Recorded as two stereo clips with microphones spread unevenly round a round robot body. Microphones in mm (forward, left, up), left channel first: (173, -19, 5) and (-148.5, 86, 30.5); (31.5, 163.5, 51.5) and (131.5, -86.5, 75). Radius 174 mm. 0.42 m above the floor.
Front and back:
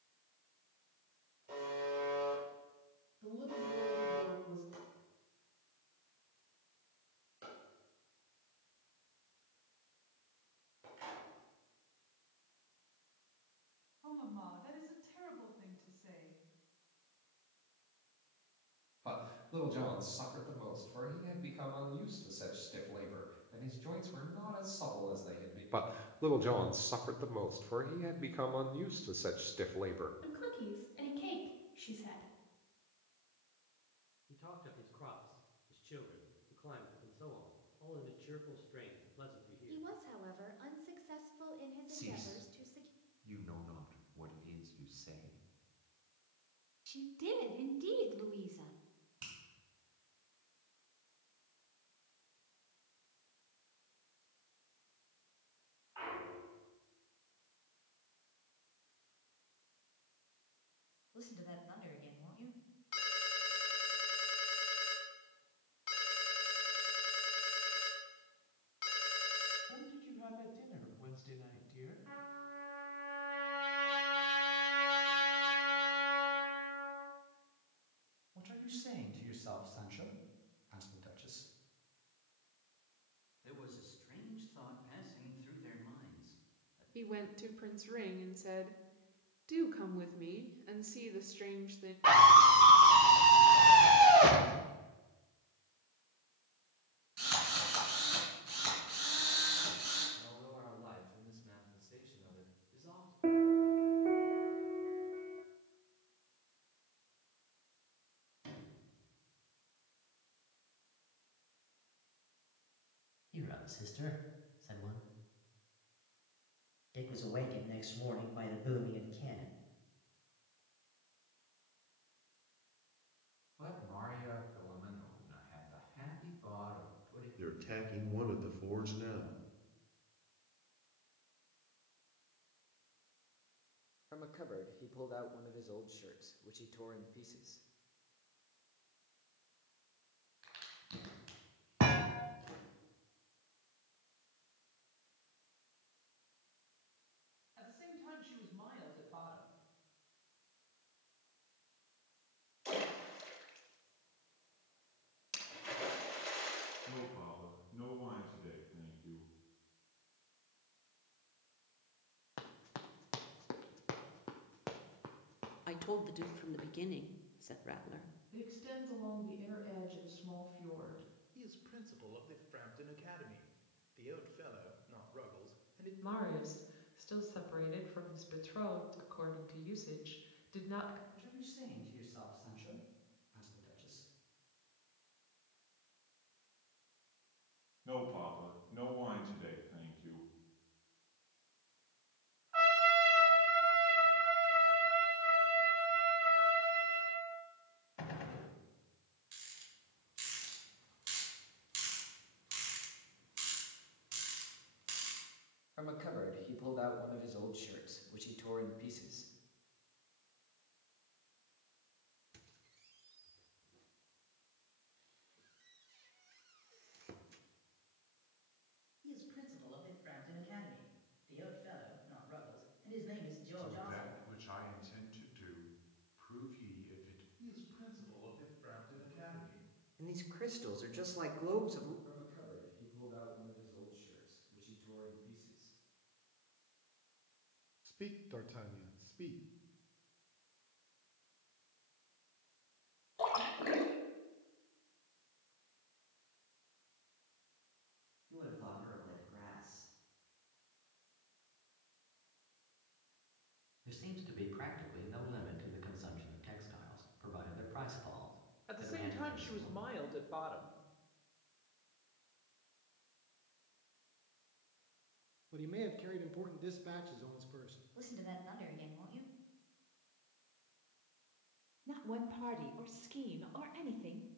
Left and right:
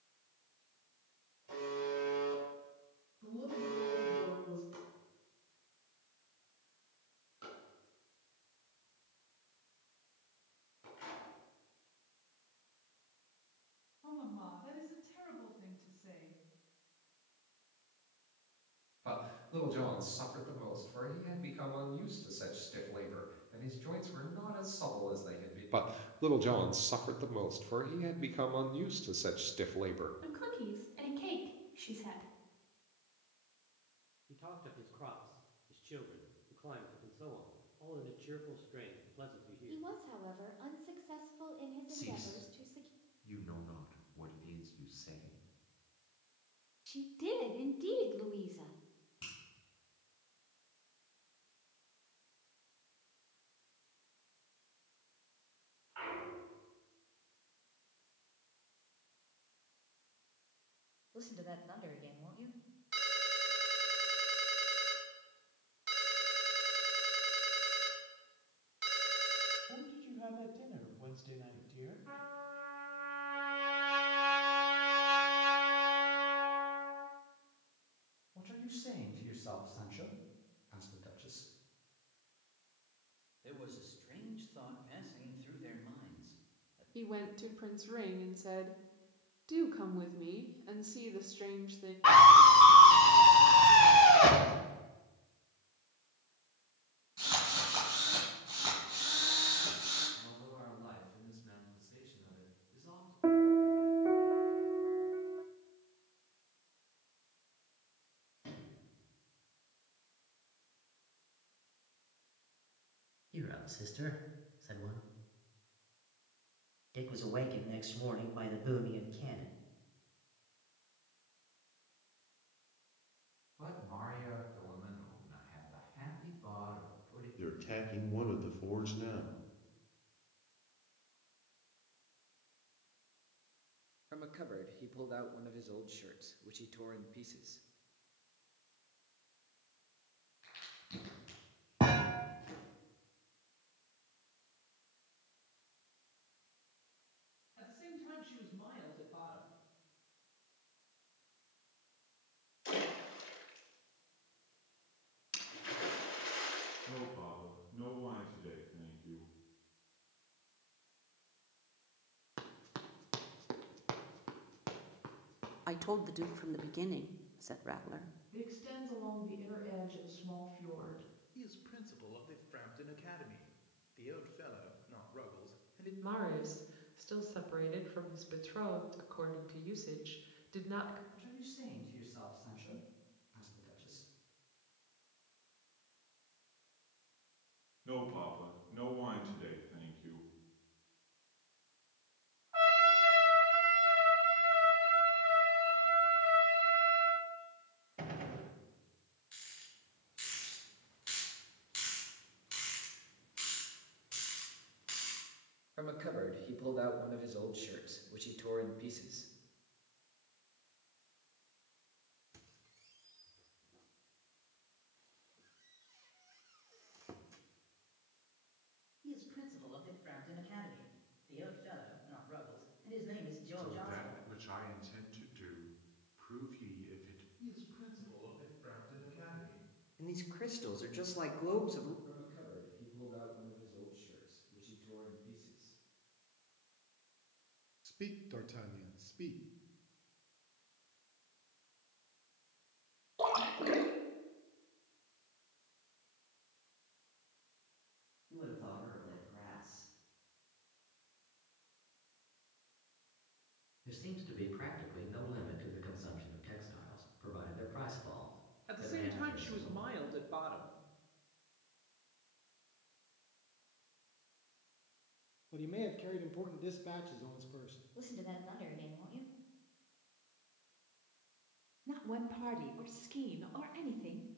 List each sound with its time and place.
1.5 s a buzzer: 130° right, 6 m
3.2 s a woman speaking: 125° right, 6 m
4.7 s chopping: 130° right, 6.5 m
11.0 s a pop: 155° left, 3 m
14.0 s a woman speaking: 175° right, 3.5 m
19.1 s a man speaking: 120° right, 3 m
25.7 s a man speaking: 110° right, 0.8 m
30.2 s a woman speaking: 75° right, 2.5 m
34.3 s a man speaking: 20° right, 1.6 m
39.7 s a woman speaking: 140° right, 1.2 m
41.9 s a man speaking: 120° left, 1.8 m
46.9 s a woman speaking: 165° right, 1.2 m
49.2 s a finger snap: 175° right, 3.5 m
56.0 s a clunk: 120° right, 4 m
61.1 s a woman speaking: 10° left, 2.0 m
62.9 s a ringtone: 15° right, 2 m
69.7 s a woman speaking: 5° left, 3.5 m
72.1 s a trumpet: 160° right, 4.5 m
78.3 s a man speaking: 170° right, 2.5 m
83.4 s a man speaking: straight ahead, 3 m
87.0 s a woman speaking: 140° right, 0.9 m
92.0 s a scream: 85° left, 3 m
97.2 s a drill: 150° right, 5 m
100.2 s a man speaking: 130° right, 5.5 m
103.2 s a piano: 140° right, 0.7 m
108.4 s a sliding door: 170° right, 3.5 m
113.3 s a man speaking: 25° right, 2.5 m
116.9 s a man speaking: 75° right, 2.5 m
123.6 s a man speaking: 155° right, 6 m
127.4 s a man speaking: 115° left, 1.4 m
134.1 s a man speaking: 80° right, 0.9 m
140.4 s a crack: 175° left, 4 m
141.8 s a thud: 145° right, 1.3 m
147.6 s a woman speaking: straight behind, 4 m
152.7 s a splash: 70° left, 3.5 m
156.9 s a man speaking: 110° right, 4 m
162.4 s running footsteps: 30° right, 1.3 m; by 166.7 s 145° right, 1.9 m
165.7 s a woman speaking: 10° left, 0.8 m
168.3 s a woman speaking: 120° right, 5.5 m
171.3 s a man speaking: 100° left, 1.5 m
176.0 s a woman speaking: 50° right, 1.8 m
181.1 s a man speaking: 125° right, 5 m
187.8 s a man speaking: 120° right, 2.5 m
192.5 s a trumpet: 145° right, 3 m
198.0 s a gunshot: 5° right, 1.4 m
199.3 s a rattle: 165° right, 2.5 m
205.8 s a man speaking: 20° right, 2.0 m
212.3 s a squeak: 150° right, 0.8 m
219.0 s a man speaking: 160° right, 6.5 m
223.6 s a man speaking: 35° right, 2 m
227.4 s a man speaking: 165° right, 5.5 m
230.0 s a man speaking: 110° left, 1.4 m
232.1 s a man speaking: 170° right, 5.5 m
237.8 s a man speaking: 110° right, 1.0 m
243.2 s a splash: 5° left, 3.5 m
248.3 s a man speaking: 170° right, 4 m
253.8 s a man speaking: 170° left, 3 m
258.7 s a woman speaking: 105° right, 1.0 m
265.5 s a man speaking: 130° left, 0.9 m
267.9 s a woman speaking: 175° left, 2 m
271.9 s a woman speaking: 130° right, 1.1 m